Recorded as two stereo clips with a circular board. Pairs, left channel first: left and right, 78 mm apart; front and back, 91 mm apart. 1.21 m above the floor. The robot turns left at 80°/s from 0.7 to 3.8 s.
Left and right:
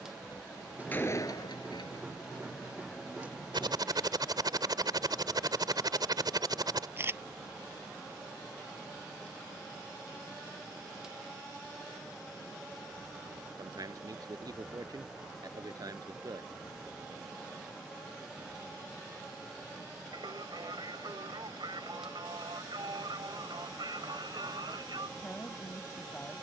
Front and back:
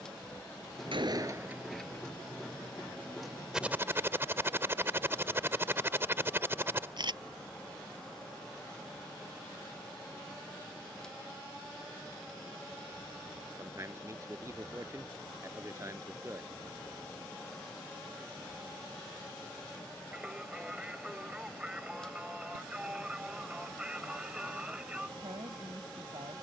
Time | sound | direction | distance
0.9 | a door slam | 160° left | ?
3.5 | typing on a keyboard | 95° right | ?
7.0 | a camera shutter | 150° right | ?
13.6 | a man speaking | 125° right | ?
20.1 | singing | 100° right | ?
25.2 | a woman speaking | 160° left | ?